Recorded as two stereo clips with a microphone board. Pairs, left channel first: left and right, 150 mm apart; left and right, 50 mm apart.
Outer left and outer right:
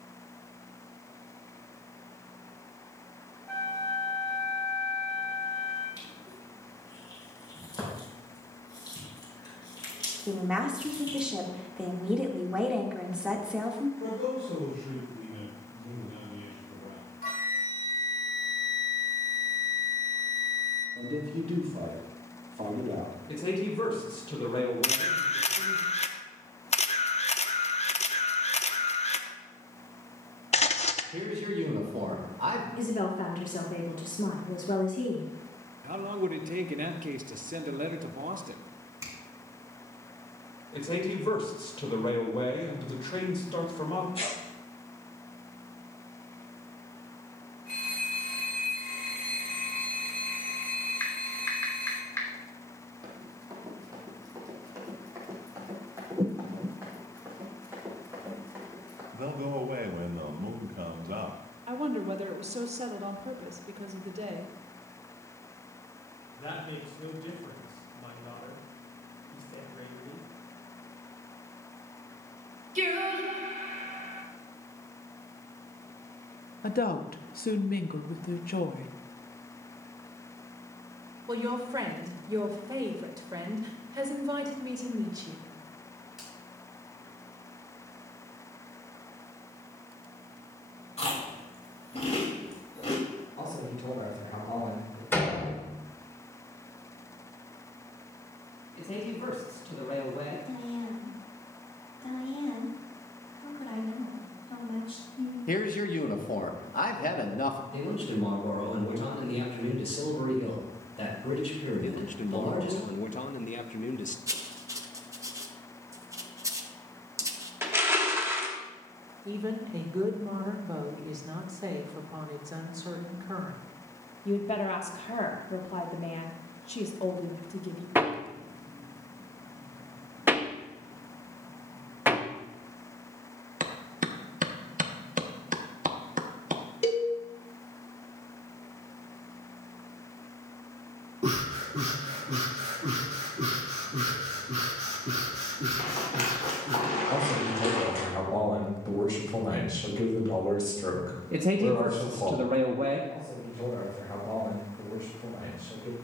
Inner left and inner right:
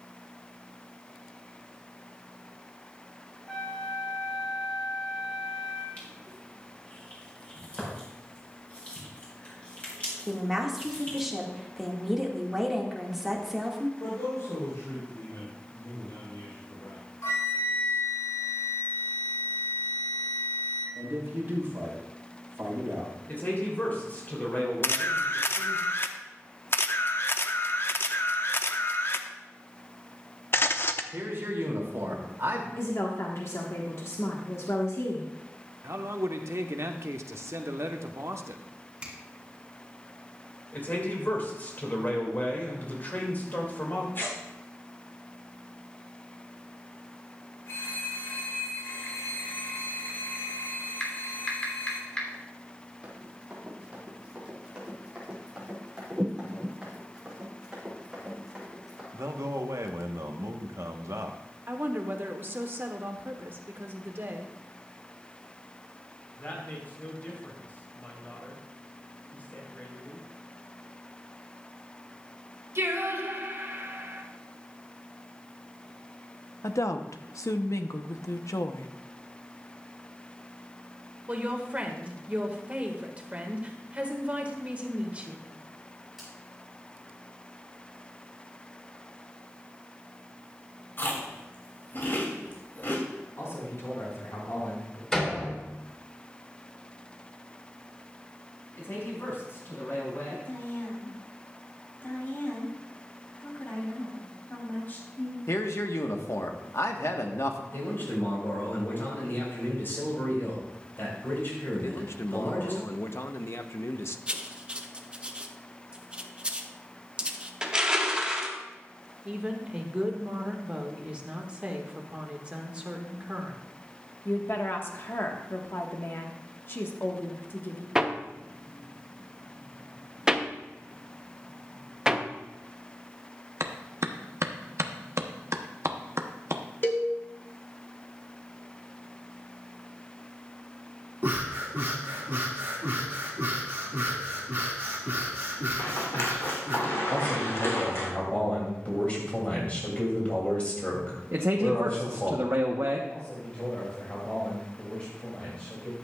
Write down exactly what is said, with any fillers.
Being masters of the ship, they immediately weighed anchor and set sail from... And if you do fight, find it out. It's eighty versts to the railway. Here's your uniform. I... Isabel found herself able to smile as well as he. How long would it take in that case to send a letter to Boston? It's eighty versts to the railway, and the train starts from up. They'll go away when the moon comes up. I wonder whether it was so settled on purpose because of the day. That makes no difference, my daughter, he said gravely. A doubt soon mingled with their joy. Well, your friend, your favorite friend, has invited me to meet you. Also, he told her to come home. It's eighty versts to the railway. Here's your uniform. I've had enough. They lunched in Marlborough and went on in the afternoon to Silbury Hill, that British period. They lunched in Marlborough and went on in the afternoon to... Even a good modern boat is not safe upon its uncertain current. You had better ask her, replied the man. She is old enough to give you... So give the dollar a stroke. It's eighty versts to the railway. Also, he told Arthur how long the worshipful knight shall give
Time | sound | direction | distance
3.5 | a flute | 5° left (ahead or behind) | 6 m
6.0 | crushing | 25° left (ahead or behind) | 5 m
10.3 | a woman speaking | 5° right (ahead or behind) | 1.9 m
14.0 | a man speaking | 85° left | 4.5 m
17.2 | a flute | 65° left (ahead or behind) | 3 m
20.9 | a man speaking | 45° right (ahead or behind) | 4.5 m
23.3 | a man speaking | 35° left (ahead or behind) | 3 m
24.8 | a camera shutter | 45° left (ahead or behind) | 0.6 m
31.1 | a man speaking | 50° right (ahead or behind) | 2.5 m
32.8 | a woman speaking | 60° left (ahead or behind) | 1.4 m
35.8 | a man speaking | 65° right (ahead or behind) | 1.0 m
39.0 | a finger snap | 20° right (ahead or behind) | 2.5 m
40.7 | a man speaking | 35° left (ahead or behind) | 2.5 m
44.1 | tearing paper | 40° left (ahead or behind) | 4.5 m
47.7 | a phone ringing | 65° left (ahead or behind) | 3.5 m
51.0 | typing on a keyboard | 20° left (ahead or behind) | 3 m
53.0 | running footsteps | 25° right (ahead or behind) | 3.5 m
59.1 | a man speaking | 80° right | 1.2 m
61.7 | a woman speaking | 45° right (ahead or behind) | 1.1 m
66.4 | a woman speaking | 35° left (ahead or behind) | 4 m
72.8 | singing | 60° right (ahead or behind) | 1.9 m
76.6 | a woman speaking | 80° left | 0.8 m
81.3 | a woman speaking | 25° right (ahead or behind) | 1.7 m
86.2 | a finger snap | centre (ahead or behind) | 6.5 m
91.0 | chewing | 45° left (ahead or behind) | 2.5 m
93.4 | a man speaking | 55° left (ahead or behind) | 5 m
95.1 | a door slam | 15° left (ahead or behind) | 3 m
98.7 | a man speaking | 50° left (ahead or behind) | 5.5 m
100.5 | a woman speaking | 40° left (ahead or behind) | 3.5 m
105.5 | a man speaking | 65° left (ahead or behind) | 1.3 m
107.7 | a man speaking | 45° left (ahead or behind) | 4.5 m
111.8 | a man speaking | 55° left (ahead or behind) | 0.8 m
114.3 | writing | 20° right (ahead or behind) | 0.8 m
117.6 | crushing | 15° right (ahead or behind) | 1.3 m
119.2 | a woman speaking | 25° right (ahead or behind) | 1.7 m
124.2 | a woman speaking | 45° left (ahead or behind) | 1.4 m
128.0 | hammering | 15° right (ahead or behind) | 0.8 m
133.6 | a clap | 60° right (ahead or behind) | 0.8 m
136.8 | a cowbell | 40° left (ahead or behind) | 1.6 m
141.2 | breathing | 45° right (ahead or behind) | 1.9 m
145.8 | a rattle | 55° left (ahead or behind) | 3 m
147.1 | a man speaking | 25° left (ahead or behind) | 2.5 m
151.3 | a man speaking | 55° right (ahead or behind) | 1.0 m
153.1 | a man speaking | 25° left (ahead or behind) | 2.5 m